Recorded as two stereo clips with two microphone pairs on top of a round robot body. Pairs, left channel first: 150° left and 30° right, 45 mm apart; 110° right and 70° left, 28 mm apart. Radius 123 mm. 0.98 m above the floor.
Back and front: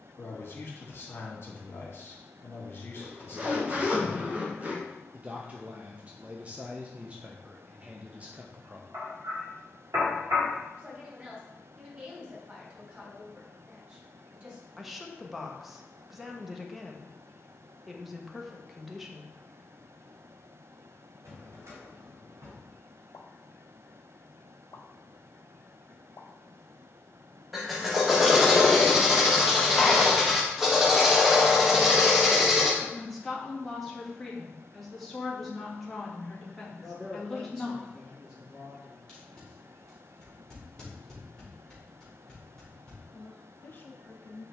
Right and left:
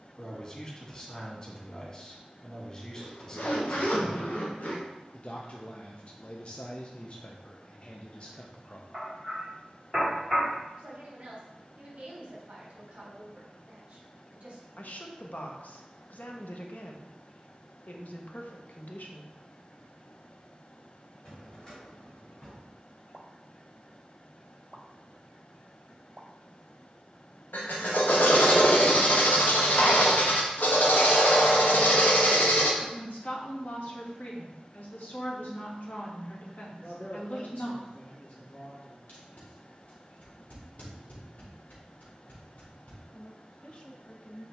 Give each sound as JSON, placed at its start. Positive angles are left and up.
{"t": 0.2, "sound": "a man speaking", "azimuth_deg": -170, "distance_m": 2.0}
{"t": 3.0, "sound": "a zipper", "azimuth_deg": -85, "distance_m": 1.3}
{"t": 5.1, "sound": "a man speaking", "azimuth_deg": -75, "distance_m": 0.8}
{"t": 8.9, "sound": "hammering", "azimuth_deg": -30, "distance_m": 2.5}
{"t": 10.8, "sound": "a woman speaking", "azimuth_deg": 20, "distance_m": 3.0}
{"t": 14.8, "sound": "a woman speaking", "azimuth_deg": -110, "distance_m": 1.1}
{"t": 21.2, "sound": "a drawer", "azimuth_deg": -45, "distance_m": 1.3}
{"t": 23.1, "sound": "a pop", "azimuth_deg": 135, "distance_m": 0.6}
{"t": 27.5, "sound": "a drill", "azimuth_deg": -115, "distance_m": 1.0}
{"t": 32.8, "sound": "a woman speaking", "azimuth_deg": -120, "distance_m": 1.9}
{"t": 36.8, "sound": "a man speaking", "azimuth_deg": -100, "distance_m": 1.9}
{"t": 39.1, "sound": "tape being pulled", "azimuth_deg": -130, "distance_m": 1.9}
{"t": 43.1, "sound": "a woman speaking", "azimuth_deg": -160, "distance_m": 0.7}